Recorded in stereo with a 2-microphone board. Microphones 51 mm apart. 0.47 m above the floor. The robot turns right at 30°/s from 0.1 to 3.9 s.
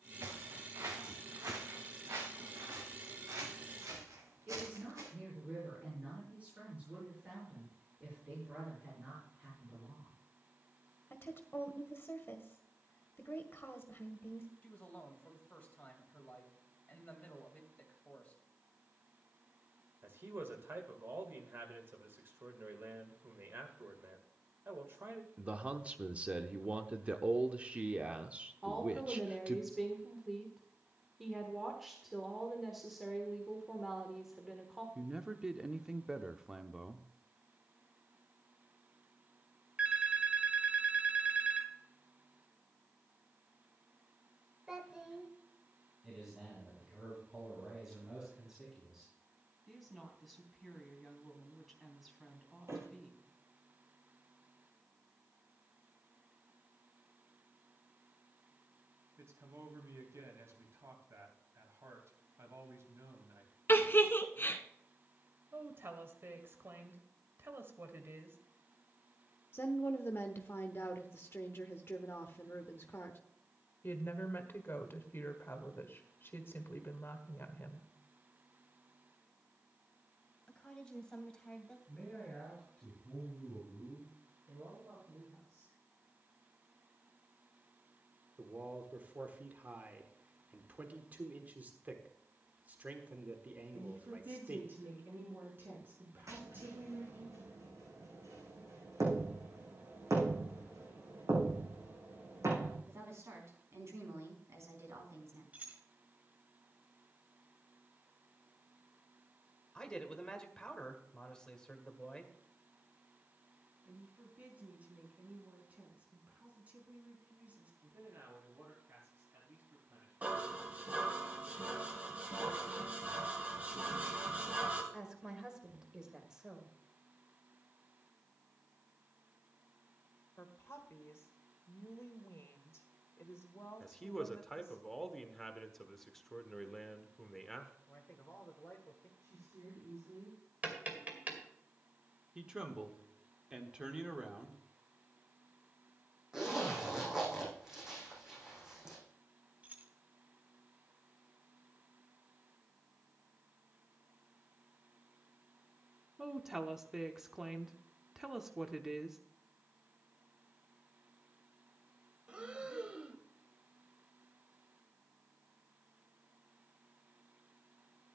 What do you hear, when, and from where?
0.2 s footsteps: 75° right (ahead or behind), 3 m; by 5.1 s 85° right, 6.5 m
4.5 s a woman speaking: 30° right (ahead or behind), 7 m
11.1 s a woman speaking: 45° left (ahead or behind), 1.7 m
14.6 s a man speaking: 25° left (ahead or behind), 2.5 m
20.0 s a man speaking: 50° right (ahead or behind), 2 m
25.4 s a man speaking: 30° right (ahead or behind), 0.9 m
28.6 s a woman speaking: 5° right (ahead or behind), 1.6 m
35.0 s a man speaking: 15° right (ahead or behind), 0.7 m
39.8 s a phone ringing: 25° right (ahead or behind), 1.5 m
44.7 s a child speaking: 15° right (ahead or behind), 1.5 m
46.0 s a man speaking: 10° right (ahead or behind), 4 m
49.7 s a woman speaking: centre (ahead or behind), 3.5 m
52.7 s a thud: 60° right (ahead or behind), 2.5 m
59.2 s a man speaking: 65° right (ahead or behind), 3 m
63.7 s a giggle: 45° left (ahead or behind), 0.9 m
65.5 s a woman speaking: 50° right (ahead or behind), 1.7 m
69.5 s a woman speaking: 50° left (ahead or behind), 0.9 m
73.8 s a woman speaking: 45° left (ahead or behind), 1.4 m
80.5 s a woman speaking: 20° left (ahead or behind), 3 m
81.9 s a man speaking: 15° left (ahead or behind), 5.5 m
84.5 s a man speaking: 65° right (ahead or behind), 7.5 m
88.4 s a man speaking: 35° right (ahead or behind), 1.4 m
93.7 s a woman speaking: 45° right (ahead or behind), 5.5 m
96.3 s tapping: 85° right, 6.5 m
102.9 s a woman speaking: 65° right (ahead or behind), 4.5 m
105.5 s keys jangling: 30° right (ahead or behind), 1.6 m
109.8 s a man speaking: 15° left (ahead or behind), 1.7 m
113.8 s a woman speaking: 30° right (ahead or behind), 4 m
117.8 s a man speaking: 65° right (ahead or behind), 5 m
120.2 s dishes clattering: 30° right (ahead or behind), 3 m
124.9 s a woman speaking: 15° right (ahead or behind), 2 m
130.4 s a woman speaking: 55° left (ahead or behind), 1.8 m
133.8 s a man speaking: 5° left (ahead or behind), 1.3 m
137.9 s a man speaking: 35° left (ahead or behind), 1.5 m
139.2 s a woman speaking: 60° right (ahead or behind), 6 m
140.6 s tapping: 35° right (ahead or behind), 2.5 m
142.3 s a man speaking: 20° right (ahead or behind), 1.5 m
146.3 s a zipper: 15° right (ahead or behind), 5.5 m
149.6 s keys jangling: 30° right (ahead or behind), 0.8 m
156.2 s a woman speaking: 10° right (ahead or behind), 0.7 m
162.3 s breathing: 25° right (ahead or behind), 0.8 m